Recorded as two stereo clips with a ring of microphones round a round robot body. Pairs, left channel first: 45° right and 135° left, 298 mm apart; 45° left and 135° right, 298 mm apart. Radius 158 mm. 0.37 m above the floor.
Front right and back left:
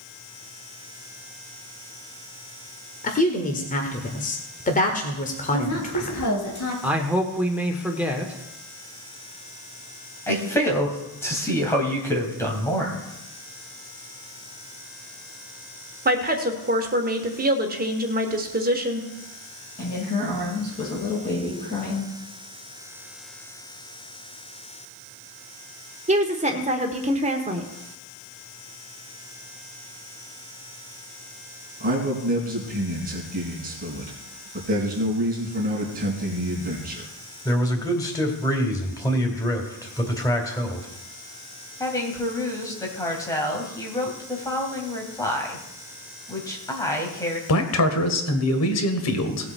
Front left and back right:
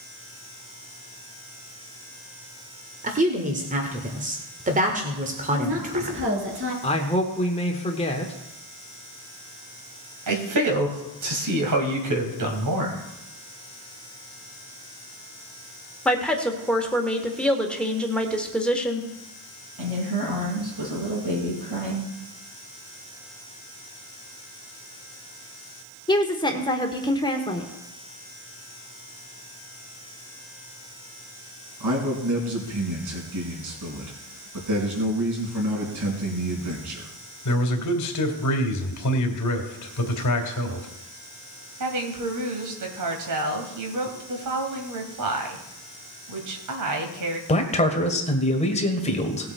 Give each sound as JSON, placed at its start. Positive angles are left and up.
{"t": 3.0, "sound": "a woman speaking", "azimuth_deg": -90, "distance_m": 1.5}
{"t": 5.5, "sound": "a woman speaking", "azimuth_deg": -85, "distance_m": 6.0}
{"t": 6.8, "sound": "a man speaking", "azimuth_deg": 60, "distance_m": 1.3}
{"t": 10.3, "sound": "a man speaking", "azimuth_deg": -125, "distance_m": 3.0}
{"t": 16.1, "sound": "a woman speaking", "azimuth_deg": 130, "distance_m": 1.6}
{"t": 19.8, "sound": "a woman speaking", "azimuth_deg": -105, "distance_m": 8.5}
{"t": 26.1, "sound": "a woman speaking", "azimuth_deg": 100, "distance_m": 1.1}
{"t": 31.8, "sound": "a man speaking", "azimuth_deg": -165, "distance_m": 4.0}
{"t": 37.5, "sound": "a man speaking", "azimuth_deg": 30, "distance_m": 2.5}
{"t": 41.8, "sound": "a woman speaking", "azimuth_deg": -125, "distance_m": 2.5}
{"t": 47.5, "sound": "a man speaking", "azimuth_deg": -20, "distance_m": 1.7}